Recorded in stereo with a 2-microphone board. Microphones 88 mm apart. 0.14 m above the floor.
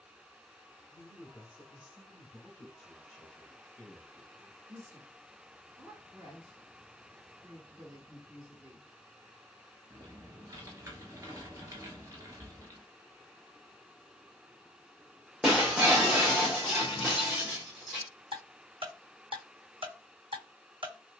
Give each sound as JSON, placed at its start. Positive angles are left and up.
{"t": 0.9, "sound": "a woman speaking", "side_deg": -15, "distance_m": 1.4}
{"t": 4.7, "sound": "a woman speaking", "side_deg": -25, "distance_m": 2.0}
{"t": 9.9, "sound": "typing on a keyboard", "side_deg": -35, "distance_m": 1.0}
{"t": 15.4, "sound": "breaking glass", "side_deg": 0, "distance_m": 1.3}
{"t": 18.3, "sound": "ticking", "side_deg": -75, "distance_m": 1.1}